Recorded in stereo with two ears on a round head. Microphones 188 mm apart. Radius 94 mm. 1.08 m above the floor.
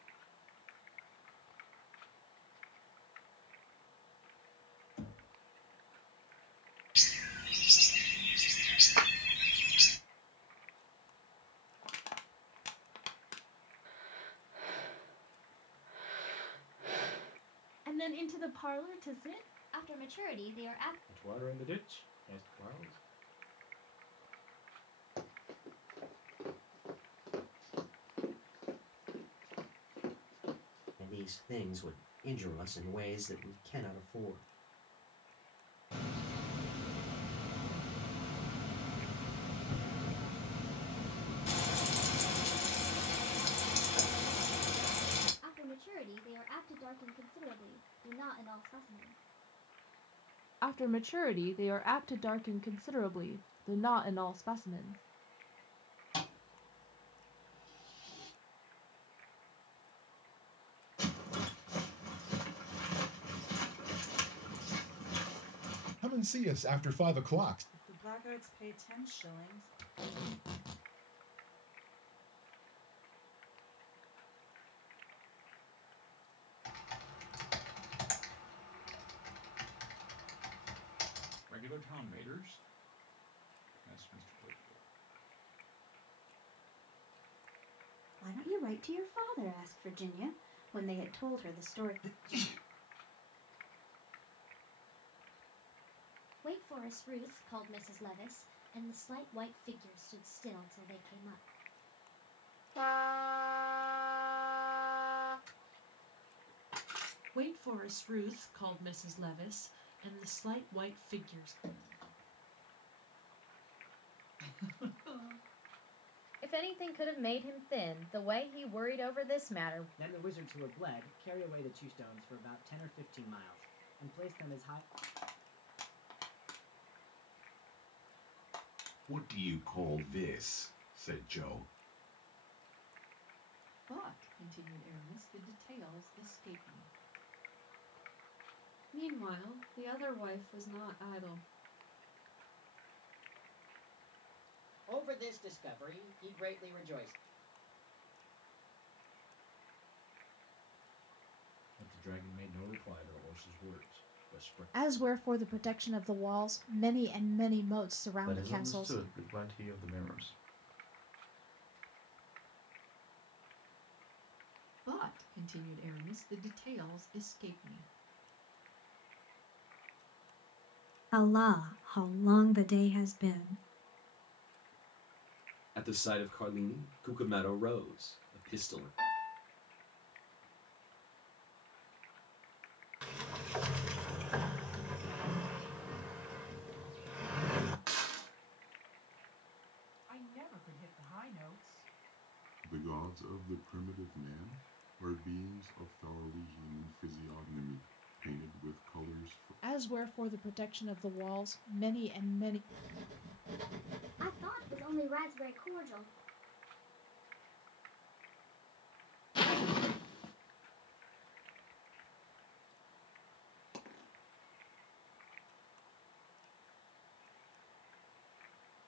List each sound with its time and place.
5.0 s knocking: 80° left, 1.1 m
7.0 s a bird: 40° left (ahead or behind), 3.5 m
9.0 s a clap: 45° right (ahead or behind), 1.3 m
11.8 s crushing: 35° left (ahead or behind), 0.6 m
13.8 s breathing: 35° right (ahead or behind), 0.5 m
17.9 s a woman speaking: 5° left (ahead or behind), 1.8 m
19.7 s a woman speaking: 35° left (ahead or behind), 1.5 m
21.1 s a man speaking: 30° left (ahead or behind), 1.3 m
25.2 s running footsteps: 20° right (ahead or behind), 3 m; by 30.9 s 35° left (ahead or behind), 3.5 m
31.0 s a man speaking: 40° left (ahead or behind), 3 m
35.9 s a hiss: 25° left (ahead or behind), 2.5 m
41.5 s frying: 30° left (ahead or behind), 1.3 m
45.4 s a woman speaking: 15° left (ahead or behind), 2 m
50.6 s a woman speaking: 15° left (ahead or behind), 0.7 m
56.1 s a thud: 20° left (ahead or behind), 2.5 m
61.0 s a rattle: 15° left (ahead or behind), 2.5 m
66.0 s a man speaking: 35° right (ahead or behind), 0.8 m
67.7 s a woman speaking: 45° left (ahead or behind), 1.2 m
69.8 s tape being pulled: 20° left (ahead or behind), 0.8 m
76.7 s typing on a keyboard: 55° left (ahead or behind), 2.5 m
81.5 s a man speaking: 20° right (ahead or behind), 1.6 m
88.2 s a woman speaking: 10° right (ahead or behind), 2.5 m
92.0 s a sneeze: 75° left (ahead or behind), 1.5 m
96.4 s a woman speaking: 10° left (ahead or behind), 1.6 m
102.8 s a trumpet: 25° left (ahead or behind), 3 m
105.5 s crushing: 10° right (ahead or behind), 3.5 m
107.3 s a woman speaking: 70° right (ahead or behind), 1.7 m
111.6 s dripping: 10° left (ahead or behind), 2.5 m
114.4 s a giggle: 5° right (ahead or behind), 3.5 m
116.4 s a woman speaking: 10° left (ahead or behind), 0.9 m
120.0 s a man speaking: 60° left (ahead or behind), 0.8 m
124.9 s crushing: 15° left (ahead or behind), 1.1 m
129.1 s a man speaking: 45° left (ahead or behind), 2.5 m
133.9 s a woman speaking: 10° right (ahead or behind), 1.8 m
138.9 s a woman speaking: 30° left (ahead or behind), 1.7 m
144.9 s a man speaking: 20° right (ahead or behind), 2.5 m
151.8 s a man speaking: 5° left (ahead or behind), 2.5 m
154.7 s a woman speaking: 15° right (ahead or behind), 0.8 m
158.3 s a man speaking: 10° left (ahead or behind), 2 m
164.9 s a woman speaking: 70° right (ahead or behind), 1.6 m
171.1 s a woman speaking: 65° left (ahead or behind), 0.8 m
175.8 s a man speaking: 30° left (ahead or behind), 2.5 m
179.0 s a piano: 15° left (ahead or behind), 2.0 m
183.0 s a sliding door: 5° right (ahead or behind), 0.7 m
187.9 s a gunshot: 70° right (ahead or behind), 1.1 m
190.1 s a woman speaking: 5° right (ahead or behind), 3.5 m
192.6 s a man speaking: 75° right (ahead or behind), 1.8 m
199.6 s a woman speaking: 30° left (ahead or behind), 0.6 m
202.7 s writing: 35° right (ahead or behind), 1.3 m
204.2 s a woman speaking: 15° right (ahead or behind), 2.5 m
209.3 s a zipper: 25° left (ahead or behind), 0.7 m
213.7 s a dropped coin: 5° left (ahead or behind), 2.5 m